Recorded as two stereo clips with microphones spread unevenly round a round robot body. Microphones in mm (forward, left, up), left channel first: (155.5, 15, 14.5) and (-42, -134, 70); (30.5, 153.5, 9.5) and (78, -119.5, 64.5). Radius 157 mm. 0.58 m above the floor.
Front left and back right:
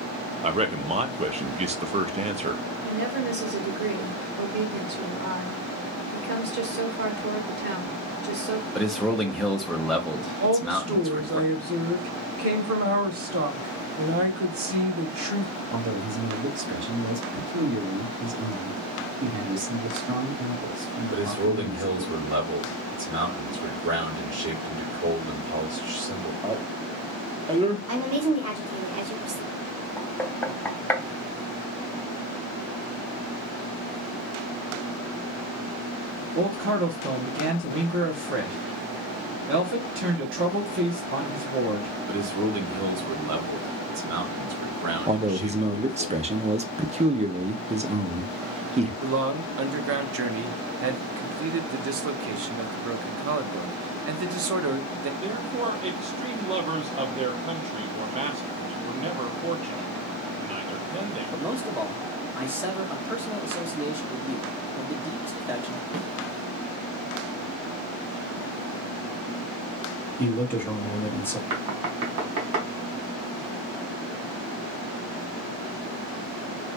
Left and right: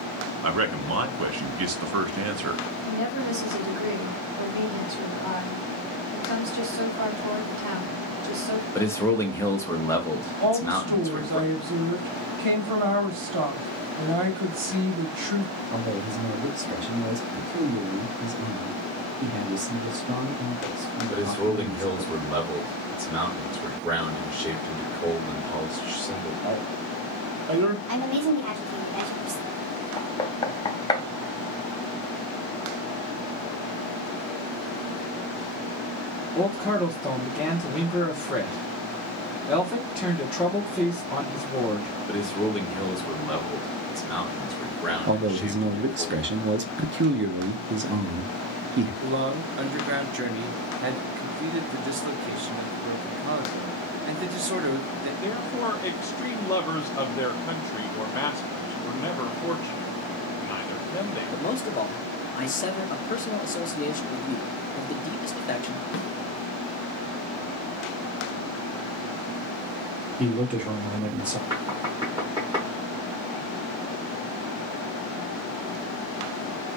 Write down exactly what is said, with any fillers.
I reckon my question gets the first answer. He never misses a degree, obedient to an eye. He comes just so far toward the town, just so... But its rolling hills were leveled, its All mountains were... All I observed came from our stock, and I could see the truth. Although his mere lip stretching was peculiarly his own, he had received a strong impulse from But its rolling hills were leveled, its mountains were ground and shaped into cold and polished symbol. I, I learned... I'm amazingly agitated, as you perceive. Old Cardlestone began to linger afread. Elphick turned a troubled face on his ward. But his rolling hills were leveled, its mountains were ground. Although his mode of expression was peculiarly his own, he... The long underground journey had completed the dislocation of the broken collarbone, and the disorder that... Therefore, extreme lovers of their country or masters were never fortunate. Neither can they. But most of all, I sever a personal association with you of the deepest affection. He looked at her a moment and saw.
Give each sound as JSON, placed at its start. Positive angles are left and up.
{"t": 0.4, "sound": "a man speaking", "azimuth_deg": -70, "distance_m": 0.7}
{"t": 2.8, "sound": "a woman speaking", "azimuth_deg": -120, "distance_m": 1.8}
{"t": 8.8, "sound": "a man speaking", "azimuth_deg": 90, "distance_m": 0.7}
{"t": 10.4, "sound": "a woman speaking", "azimuth_deg": -105, "distance_m": 1.7}
{"t": 15.7, "sound": "a man speaking", "azimuth_deg": -145, "distance_m": 1.3}
{"t": 21.1, "sound": "a man speaking", "azimuth_deg": -170, "distance_m": 2.0}
{"t": 26.4, "sound": "a man speaking", "azimuth_deg": -65, "distance_m": 1.0}
{"t": 27.9, "sound": "a woman speaking", "azimuth_deg": -115, "distance_m": 1.5}
{"t": 30.0, "sound": "knocking", "azimuth_deg": 80, "distance_m": 0.5}
{"t": 36.4, "sound": "a man speaking", "azimuth_deg": 180, "distance_m": 1.0}
{"t": 42.1, "sound": "a man speaking", "azimuth_deg": 180, "distance_m": 1.0}
{"t": 45.1, "sound": "a man speaking", "azimuth_deg": -80, "distance_m": 0.6}
{"t": 49.0, "sound": "a man speaking", "azimuth_deg": -125, "distance_m": 0.7}
{"t": 55.2, "sound": "a man speaking", "azimuth_deg": 145, "distance_m": 0.6}
{"t": 61.3, "sound": "a man speaking", "azimuth_deg": 120, "distance_m": 0.7}
{"t": 65.9, "sound": "a snare drum", "azimuth_deg": 155, "distance_m": 0.5}
{"t": 70.2, "sound": "a man speaking", "azimuth_deg": 30, "distance_m": 1.2}
{"t": 71.5, "sound": "knocking", "azimuth_deg": -165, "distance_m": 1.1}